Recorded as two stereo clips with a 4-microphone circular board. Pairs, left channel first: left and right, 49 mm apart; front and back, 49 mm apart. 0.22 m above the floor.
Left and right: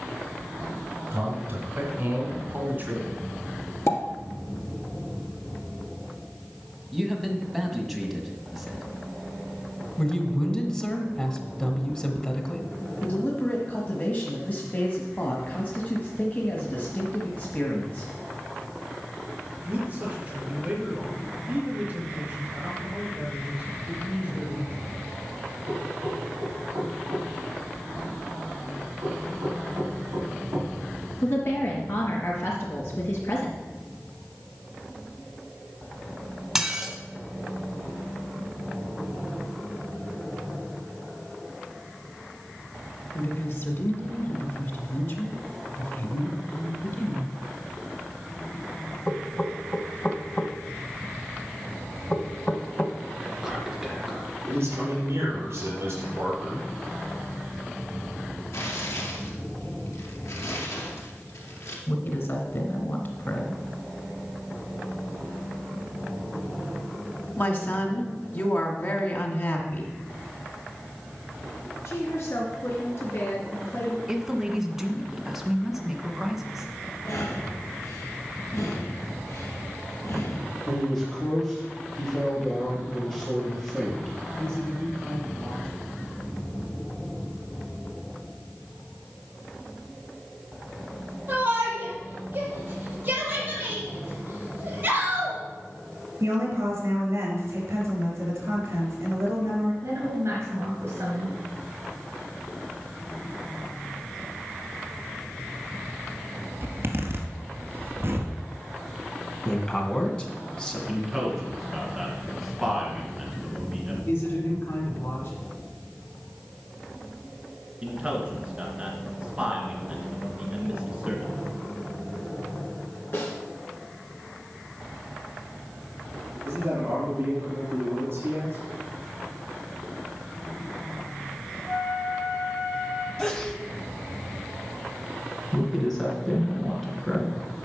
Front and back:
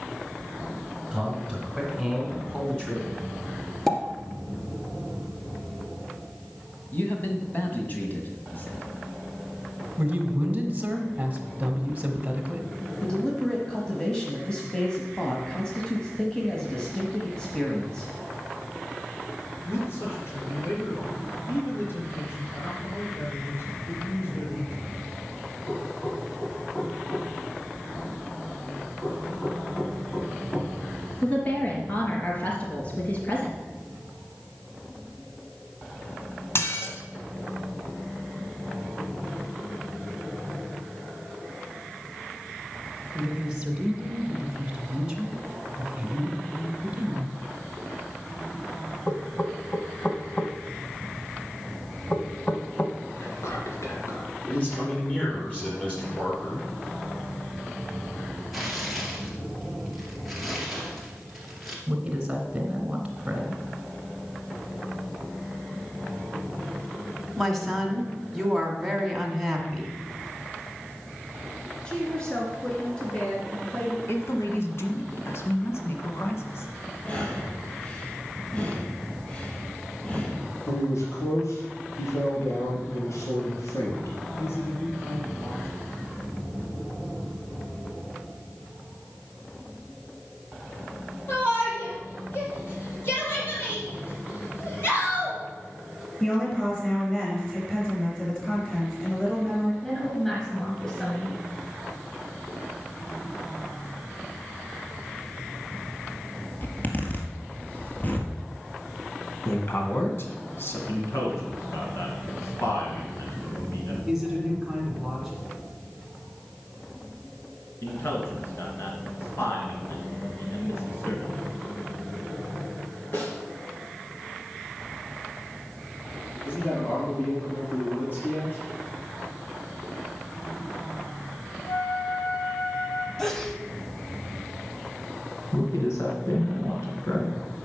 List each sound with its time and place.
1.1 s a man speaking: 80° right, 2.5 m; by 3.2 s 55° right, 1.8 m
3.9 s a pop: 85° left, 2.5 m
6.9 s a man speaking: straight ahead, 1.9 m
10.0 s a man speaking: 150° left, 1.4 m
13.0 s a man speaking: 60° left, 1.5 m
19.6 s a man speaking: 30° right, 4.5 m
25.7 s knocking: 70° right, 5.5 m
31.2 s a woman speaking: 60° left, 3.5 m
36.5 s dishes clattering: 10° right, 1.4 m
43.1 s a woman speaking: 110° left, 2.0 m
49.1 s knocking: 40° left, 0.8 m
53.2 s whispering: 5° right, 2.5 m
54.5 s a man speaking: 60° right, 5.5 m
58.5 s tearing paper: 95° left, 2.5 m
61.9 s a woman speaking: 115° left, 2.5 m
67.4 s a woman speaking: 90° left, 2.0 m
71.8 s a woman speaking: 75° left, 3 m
74.1 s a woman speaking: 5° right, 1.7 m
77.0 s breathing: 65° left, 2.5 m
80.7 s a man speaking: 5° left, 4 m
84.4 s a man speaking: 15° left, 3.5 m
91.3 s a shout: 40° right, 6 m
96.2 s a woman speaking: 70° right, 4.5 m
99.8 s a woman speaking: 75° right, 3 m
106.6 s a zipper: 55° right, 1.5 m
109.5 s a man speaking: 25° left, 2 m
110.9 s a man speaking: straight ahead, 3.5 m
114.1 s a man speaking: 100° left, 2.5 m
117.8 s a man speaking: 25° right, 2.5 m
123.1 s a snare drum: 50° left, 3.5 m
126.5 s a man speaking: 50° right, 6 m
131.7 s a flute: 30° right, 5.5 m
133.2 s a sneeze: 60° left, 1.2 m
135.5 s a woman speaking: 5° left, 3.5 m